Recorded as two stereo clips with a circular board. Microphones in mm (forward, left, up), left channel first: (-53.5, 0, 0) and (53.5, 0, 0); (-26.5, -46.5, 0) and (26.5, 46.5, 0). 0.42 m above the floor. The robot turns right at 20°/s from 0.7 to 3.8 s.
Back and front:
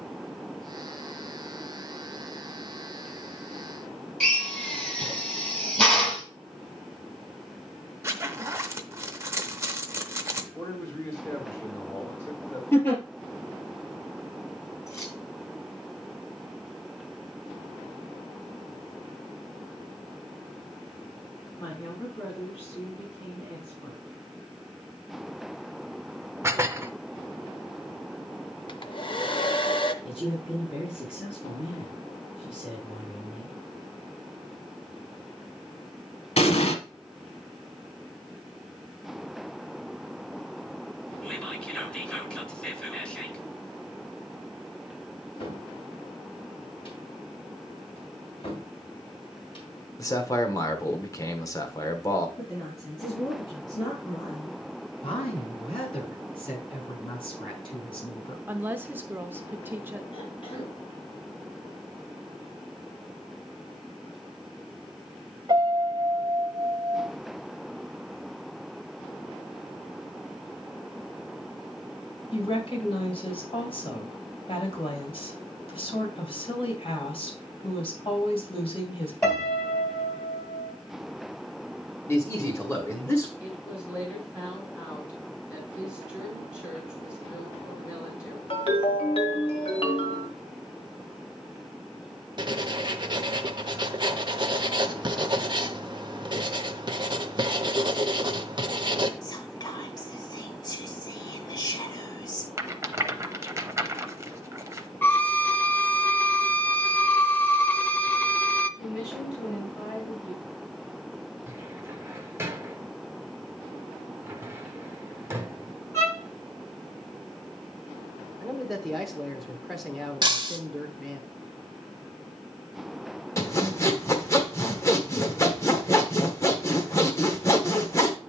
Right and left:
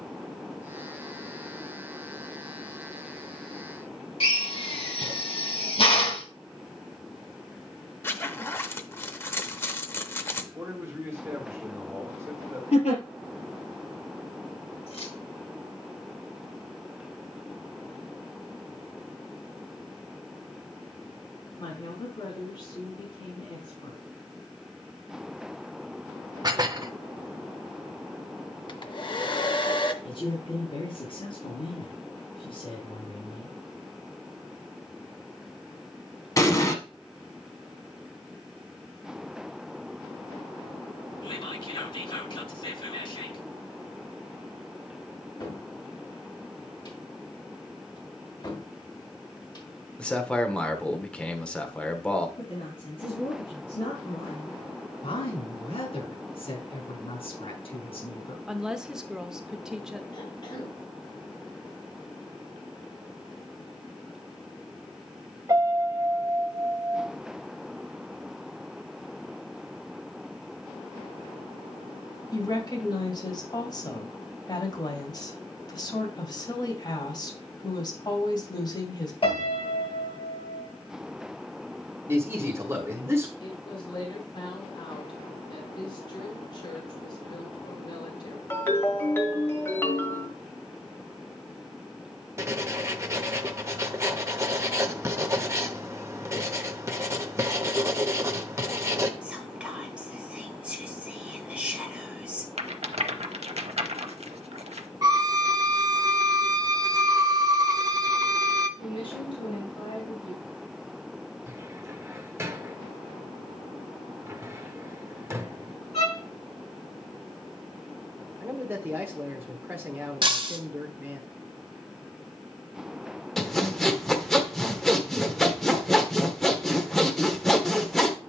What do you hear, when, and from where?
4.2 s a drill: 105° right, 2 m
8.0 s a zipper: 55° right, 0.7 m
10.6 s a man speaking: 110° left, 1.8 m
12.7 s a giggle: 115° right, 4 m
14.9 s keys jangling: 120° right, 2.5 m
21.6 s a woman speaking: 145° right, 3.5 m
26.4 s dishes clattering: 50° left, 0.6 m
28.7 s a hair dryer: 150° right, 0.6 m
30.0 s a man speaking: 150° right, 3.5 m
36.4 s an explosion: straight behind, 0.9 m
41.2 s whispering: 100° right, 1.4 m
45.4 s a cupboard door: 155° right, 2.5 m
50.0 s a man speaking: 170° left, 1.1 m
52.4 s a woman speaking: 135° right, 3 m
55.0 s a woman speaking: 145° right, 6 m
58.5 s a woman speaking: 10° right, 0.7 m
60.1 s a cough: 155° right, 3 m
65.5 s a piano: 30° left, 1.9 m
72.3 s a woman speaking: 160° right, 3 m
79.2 s a piano: 125° right, 3.5 m
82.1 s a man speaking: 115° left, 1.7 m
83.4 s a woman speaking: 120° right, 2 m
88.5 s a ringtone: straight behind, 1.7 m
92.4 s writing: 10° left, 0.7 m
99.2 s whispering: 135° left, 1.7 m
102.6 s a rattle: 65° left, 0.7 m
105.0 s a violin: 110° left, 0.5 m
108.8 s a woman speaking: 130° right, 2.5 m
111.5 s a cupboard door: 35° left, 0.9 m
115.9 s a violin: 120° right, 5.5 m
118.4 s a man speaking: 90° left, 1.1 m
120.2 s breaking glass: 35° left, 0.8 m
123.4 s sawing: 155° left, 1.1 m